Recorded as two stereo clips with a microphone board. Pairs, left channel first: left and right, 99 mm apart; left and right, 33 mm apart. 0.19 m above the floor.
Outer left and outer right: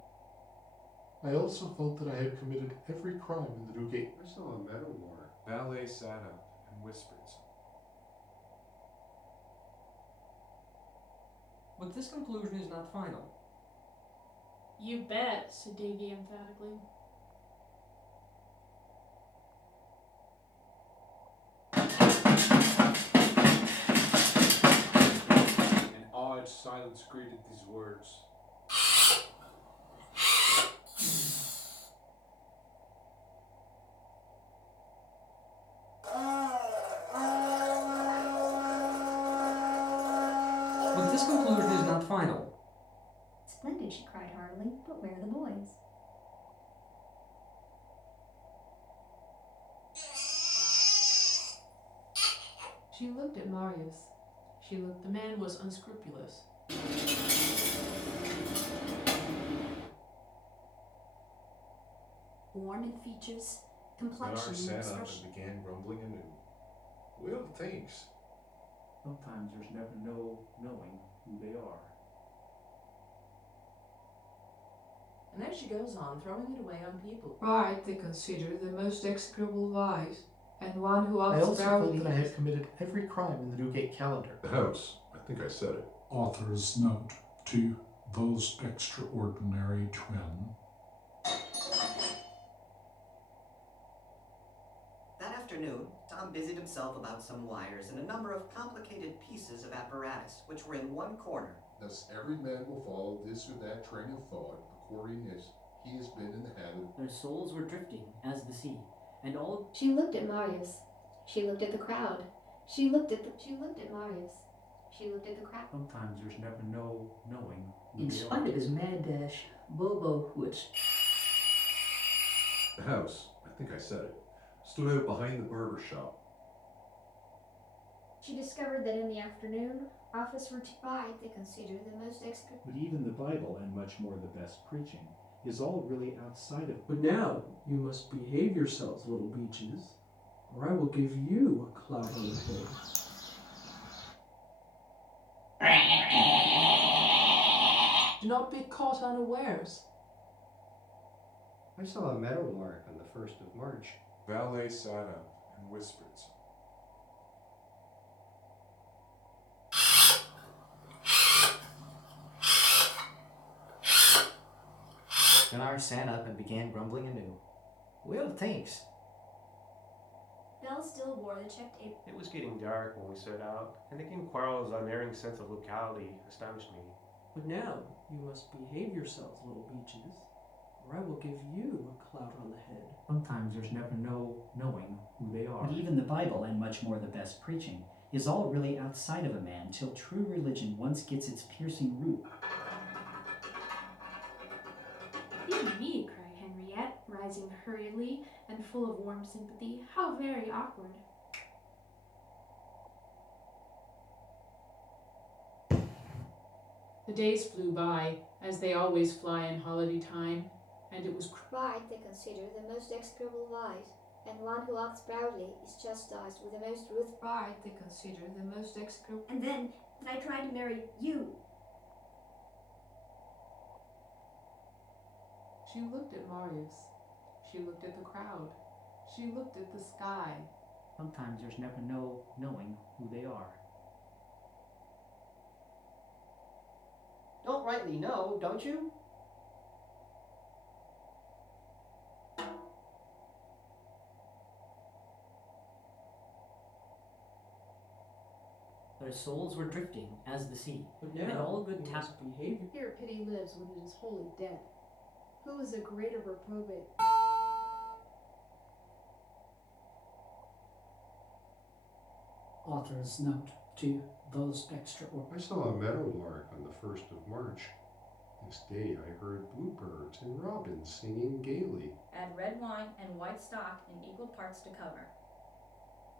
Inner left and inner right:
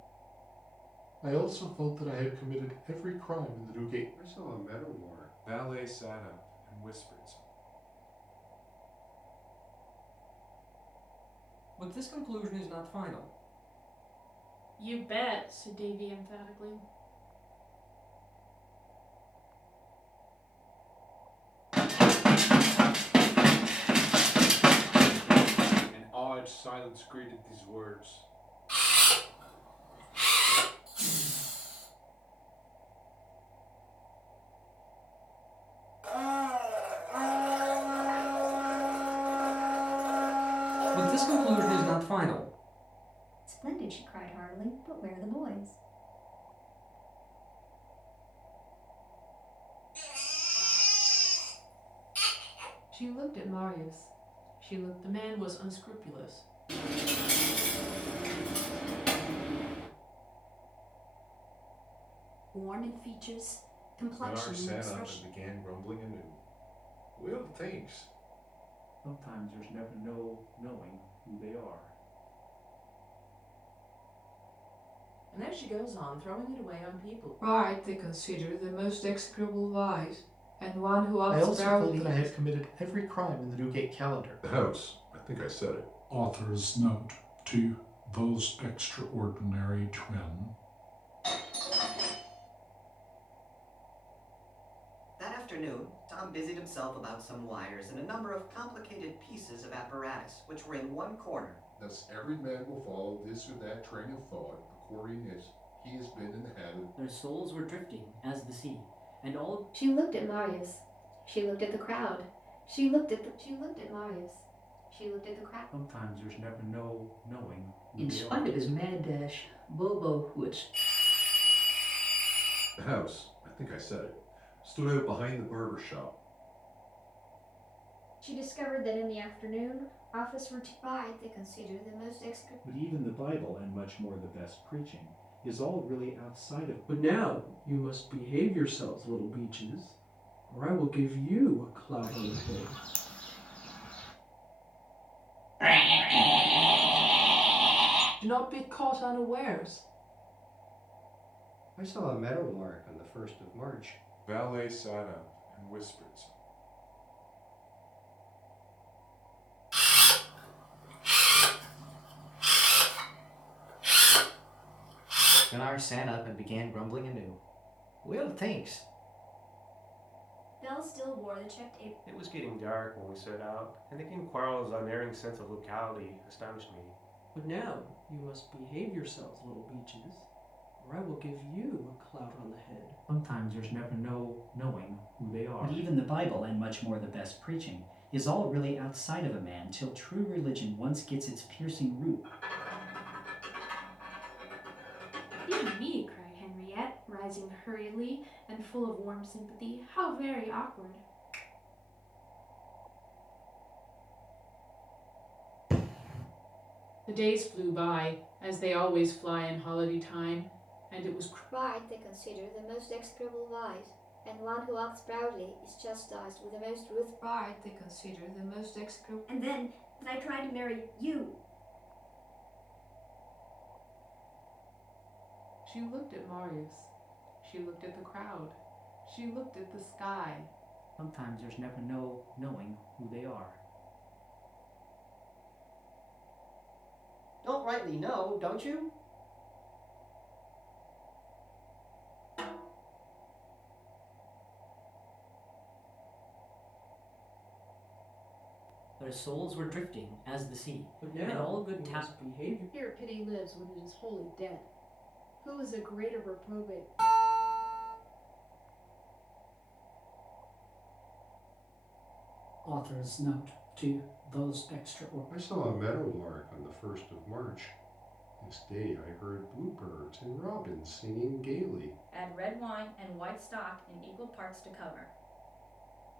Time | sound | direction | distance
1.2 | a man speaking | 10° right (ahead or behind) | 1.0 m
4.2 | a man speaking | 65° left (ahead or behind) | 2.5 m
5.5 | a man speaking | 10° left (ahead or behind) | 1.3 m
11.8 | a man speaking | 10° right (ahead or behind) | 1.2 m
14.8 | a woman speaking | 60° left (ahead or behind) | 2 m
21.7 | dishes clattering | 20° right (ahead or behind) | 0.7 m
25.9 | a man speaking | 55° left (ahead or behind) | 3 m
28.7 | a camera shutter | 35° left (ahead or behind) | 2.5 m
30.9 | laughter | 20° right (ahead or behind) | 1.5 m
36.0 | a blender | 40° right (ahead or behind) | 1.4 m
40.9 | a man speaking | 5° right (ahead or behind) | 1.2 m
43.5 | a woman speaking | 15° left (ahead or behind) | 1.6 m
50.0 | a baby crying | 50° left (ahead or behind) | 1.5 m
52.9 | a woman speaking | 45° left (ahead or behind) | 1.9 m
55.0 | a woman speaking | centre (ahead or behind) | 1.4 m
56.7 | a dropped coin | 15° left (ahead or behind) | 3 m
62.5 | a woman speaking | 5° right (ahead or behind) | 1.4 m
64.2 | a man speaking | 35° left (ahead or behind) | 2.5 m
69.0 | a man speaking | 5° left (ahead or behind) | 1.4 m
75.3 | a woman speaking | 5° left (ahead or behind) | 2.5 m
77.4 | a woman speaking | 10° left (ahead or behind) | 1.5 m
81.3 | a man speaking | 20° right (ahead or behind) | 1.0 m
84.4 | a man speaking | 15° right (ahead or behind) | 1.5 m
86.1 | a man speaking | 30° right (ahead or behind) | 1.5 m
91.2 | a doorbell | 30° left (ahead or behind) | 1.7 m
95.2 | a man speaking | 20° left (ahead or behind) | 3 m
101.8 | a man speaking | 55° left (ahead or behind) | 2.5 m
107.0 | a man speaking | 20° right (ahead or behind) | 1.3 m
109.7 | a woman speaking | 55° left (ahead or behind) | 3 m
113.4 | a woman speaking | 20° left (ahead or behind) | 3 m
115.7 | a man speaking | centre (ahead or behind) | 1.2 m
118.0 | a man speaking | 25° right (ahead or behind) | 1.7 m
120.7 | a phone ringing | 15° left (ahead or behind) | 3 m
122.8 | a man speaking | 10° right (ahead or behind) | 1.6 m
128.2 | a woman speaking | 20° left (ahead or behind) | 1.3 m
130.8 | a woman speaking | 20° left (ahead or behind) | 2.5 m
132.6 | a man speaking | 35° left (ahead or behind) | 1.4 m
136.9 | a woman speaking | 40° left (ahead or behind) | 1.9 m
142.0 | a bird | 35° left (ahead or behind) | 0.7 m
145.6 | a scream | 10° right (ahead or behind) | 1.3 m
148.2 | a woman speaking | 45° left (ahead or behind) | 1.4 m
151.8 | a man speaking | 20° right (ahead or behind) | 1.3 m
154.3 | a man speaking | 30° left (ahead or behind) | 1.2 m
159.7 | a camera shutter | 5° right (ahead or behind) | 1.6 m
165.5 | a man speaking | 25° left (ahead or behind) | 1.0 m
170.6 | a woman speaking | centre (ahead or behind) | 1.7 m
172.1 | a man speaking | 10° left (ahead or behind) | 1.0 m
177.3 | a woman speaking | 20° left (ahead or behind) | 1.1 m
183.1 | a man speaking | 25° right (ahead or behind) | 1.5 m
185.6 | a man speaking | 20° right (ahead or behind) | 1.1 m
192.2 | a rattle | 35° left (ahead or behind) | 1.9 m
195.5 | a woman speaking | 20° left (ahead or behind) | 2.0 m
201.3 | a finger snap | 60° left (ahead or behind) | 2.5 m
205.7 | an explosion | centre (ahead or behind) | 1.1 m
207.1 | a woman speaking | 35° left (ahead or behind) | 2.5 m
211.5 | a woman speaking | 60° left (ahead or behind) | 3 m
217.2 | a woman speaking | 15° left (ahead or behind) | 1.6 m
219.3 | a woman speaking | 40° left (ahead or behind) | 2 m
225.7 | a woman speaking | 35° right (ahead or behind) | 1.2 m
231.0 | a man speaking | 10° right (ahead or behind) | 1.0 m
237.4 | a man speaking | 15° right (ahead or behind) | 1.2 m
242.4 | a snare drum | 40° left (ahead or behind) | 3 m
249.0 | a man speaking | 15° left (ahead or behind) | 1.1 m
251.0 | a woman speaking | 50° left (ahead or behind) | 3 m
252.7 | a woman speaking | 30° left (ahead or behind) | 2.5 m
257.0 | a guitar | 15° right (ahead or behind) | 1.6 m
262.6 | a man speaking | 15° left (ahead or behind) | 1.8 m
265.3 | a man speaking | centre (ahead or behind) | 1.4 m
272.1 | a woman speaking | 30° left (ahead or behind) | 1.8 m